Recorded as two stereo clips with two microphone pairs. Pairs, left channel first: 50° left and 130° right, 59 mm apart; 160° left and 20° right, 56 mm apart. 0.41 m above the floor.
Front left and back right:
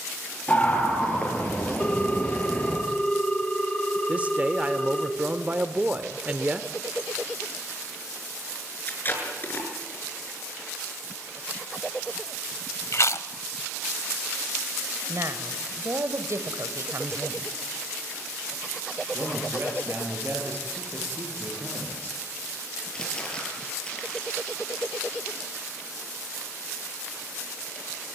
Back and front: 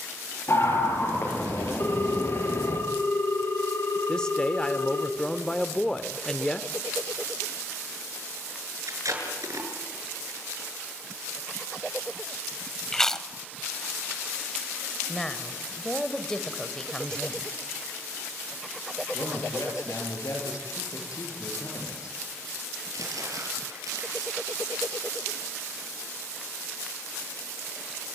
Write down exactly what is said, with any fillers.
This day I am overthrown by a boy, and yet... Now, there the difficulty comes in.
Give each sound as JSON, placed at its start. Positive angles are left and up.
{"t": 0.5, "sound": "a scream", "azimuth_deg": 120, "distance_m": 7.0}
{"t": 1.8, "sound": "a ringtone", "azimuth_deg": 125, "distance_m": 3.0}
{"t": 4.1, "sound": "a man speaking", "azimuth_deg": -140, "distance_m": 0.9}
{"t": 8.9, "sound": "tape being pulled", "azimuth_deg": -5, "distance_m": 6.0}
{"t": 12.9, "sound": "chewing", "azimuth_deg": 80, "distance_m": 0.9}
{"t": 15.1, "sound": "a woman speaking", "azimuth_deg": -125, "distance_m": 1.8}
{"t": 19.1, "sound": "a man speaking", "azimuth_deg": 180, "distance_m": 8.5}
{"t": 22.9, "sound": "crumpling", "azimuth_deg": -25, "distance_m": 6.0}